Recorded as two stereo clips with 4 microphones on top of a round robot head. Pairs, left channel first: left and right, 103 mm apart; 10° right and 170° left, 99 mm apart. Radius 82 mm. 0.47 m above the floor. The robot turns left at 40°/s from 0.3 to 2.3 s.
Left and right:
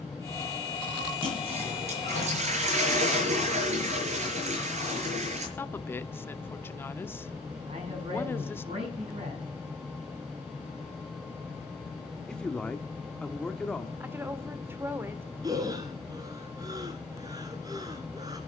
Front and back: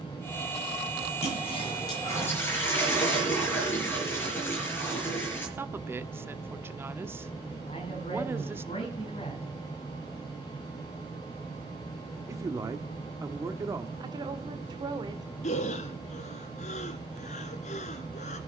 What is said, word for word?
Stop a bit, said Fortunatus. What does this mean? If you like, I will work it off. I can overthrow it.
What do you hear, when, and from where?
1.2 s a toilet flushing: 40° right, 6 m; by 5.5 s 85° right, 6 m
5.6 s a woman speaking: 135° left, 1.1 m
7.6 s a man speaking: 55° right, 5 m
12.3 s a man speaking: 165° left, 1.2 m
14.0 s a woman speaking: 155° right, 1.8 m
15.4 s breathing: 25° right, 1.2 m